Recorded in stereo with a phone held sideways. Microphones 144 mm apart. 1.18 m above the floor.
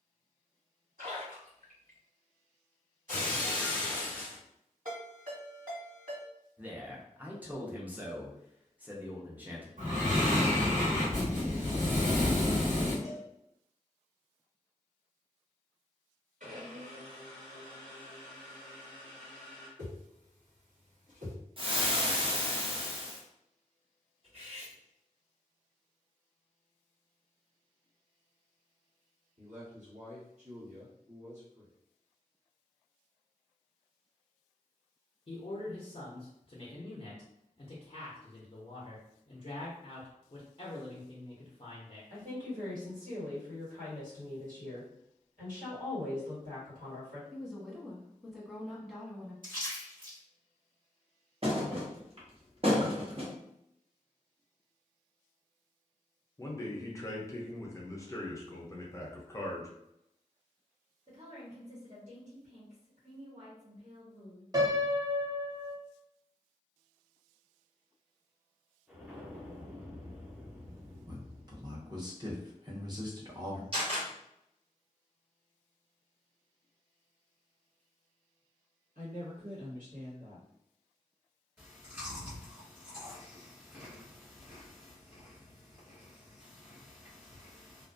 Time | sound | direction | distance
1.0 | a splash | 80° right | 1.8 m
3.1 | breaking glass | 75° right (ahead or behind) | 1.7 m
4.8 | a ringtone | 80° right | 1.8 m
6.6 | a man speaking | 10° right (ahead or behind) | 0.6 m
9.8 | breathing | 70° right (ahead or behind) | 1.6 m
13.1 | a cowbell | 50° left (ahead or behind) | 0.7 m
16.4 | a blender | 75° right (ahead or behind) | 1.6 m
19.8 | a whoosh | 70° right (ahead or behind) | 1.1 m
21.6 | frying | 40° right (ahead or behind) | 0.6 m
24.2 | cutlery clinking | 45° right (ahead or behind) | 1.2 m
29.4 | a man speaking | 60° right (ahead or behind) | 1.5 m
35.3 | a man speaking | 40° left (ahead or behind) | 0.6 m
42.1 | a woman speaking | 80° right | 1.6 m
47.3 | a woman speaking | centre (ahead or behind) | 0.9 m
49.4 | a splash | 75° right (ahead or behind) | 1.6 m
51.4 | a thud | 45° right (ahead or behind) | 0.8 m
56.4 | a man speaking | 20° left (ahead or behind) | 0.5 m
61.1 | a woman speaking | 55° right (ahead or behind) | 1.1 m
64.5 | a piano | 30° right (ahead or behind) | 0.7 m
68.9 | an explosion | 15° right (ahead or behind) | 1.2 m
71.1 | a man speaking | 30° right (ahead or behind) | 0.7 m
73.7 | a camera shutter | 40° right (ahead or behind) | 1.3 m
79.0 | a woman speaking | 85° right | 1.2 m
81.6 | chewing | 15° right (ahead or behind) | 1.4 m